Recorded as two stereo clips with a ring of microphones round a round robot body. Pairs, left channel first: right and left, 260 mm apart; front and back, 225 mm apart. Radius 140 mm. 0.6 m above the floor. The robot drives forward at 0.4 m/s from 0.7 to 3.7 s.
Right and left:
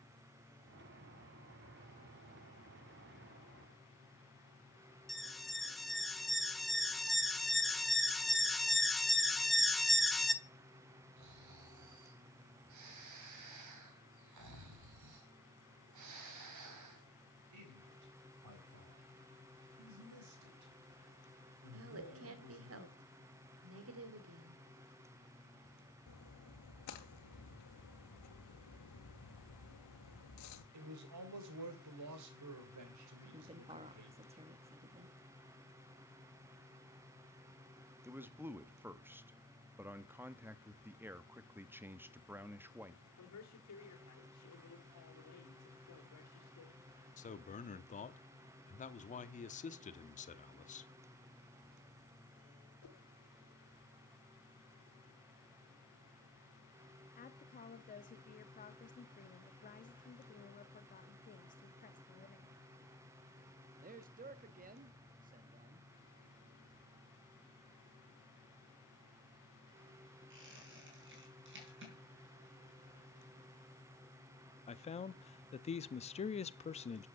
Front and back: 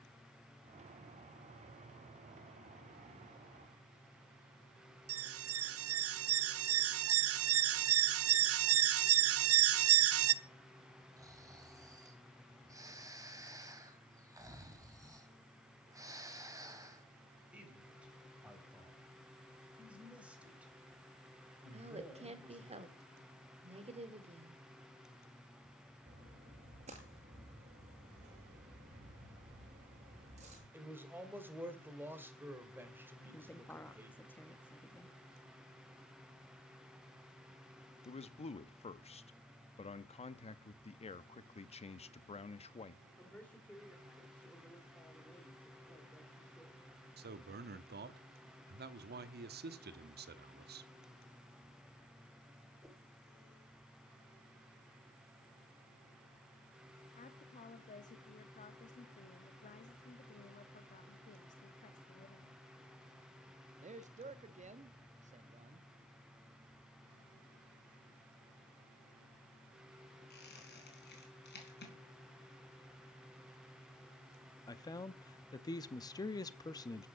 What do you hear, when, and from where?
5.1 s an alarm: straight behind, 0.7 m
11.2 s snoring: 105° left, 2.5 m
17.5 s a man speaking: 95° left, 4.5 m
21.7 s a woman speaking: 120° left, 1.9 m
26.1 s a splash: 110° right, 1.9 m
30.7 s a man speaking: 100° left, 2 m
33.2 s a woman speaking: 70° left, 0.9 m
38.0 s a man speaking: 15° left, 0.8 m
43.2 s a man speaking: 85° right, 2.5 m
47.2 s a man speaking: 145° right, 0.9 m
52.8 s a whoosh: 90° right, 2 m
57.1 s a woman speaking: 45° right, 0.9 m
63.8 s a man speaking: 135° left, 0.8 m
70.3 s a squeak: 40° left, 4.5 m
74.7 s a man speaking: 55° right, 0.6 m